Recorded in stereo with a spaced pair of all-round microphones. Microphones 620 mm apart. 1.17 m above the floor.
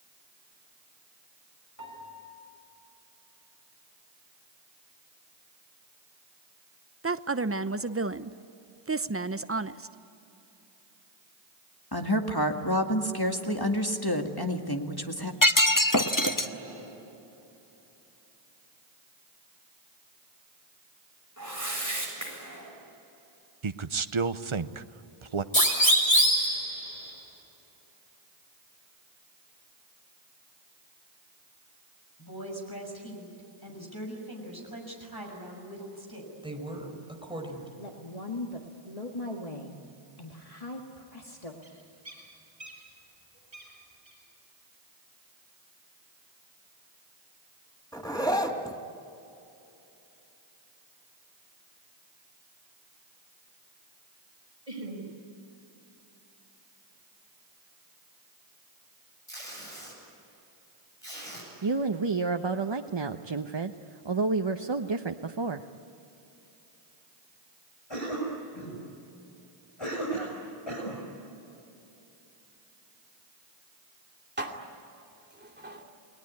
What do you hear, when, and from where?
1.8 s a piano: 30° left (ahead or behind), 6 m
7.0 s a woman speaking: 25° right (ahead or behind), 0.8 m
11.9 s a woman speaking: 40° left (ahead or behind), 2 m
15.4 s breaking glass: 35° left (ahead or behind), 0.8 m
21.4 s a whoosh: 30° right (ahead or behind), 7.5 m
23.6 s a man speaking: 55° right (ahead or behind), 0.9 m
25.5 s a siren: 85° left, 8.5 m
32.2 s a woman speaking: 40° left (ahead or behind), 6.5 m
36.4 s a woman speaking: 10° right (ahead or behind), 5 m
37.8 s a woman speaking: 85° left, 1.9 m
41.6 s a bird: 75° right (ahead or behind), 7.5 m
47.9 s a zipper: 5° left (ahead or behind), 2 m
54.7 s laughter: 80° right, 5.5 m
59.3 s tape being pulled: 65° left (ahead or behind), 8.5 m
61.6 s a woman speaking: 45° right (ahead or behind), 0.9 m
67.9 s a cough: 55° left (ahead or behind), 6 m
74.4 s dishes clattering: 15° right (ahead or behind), 2.5 m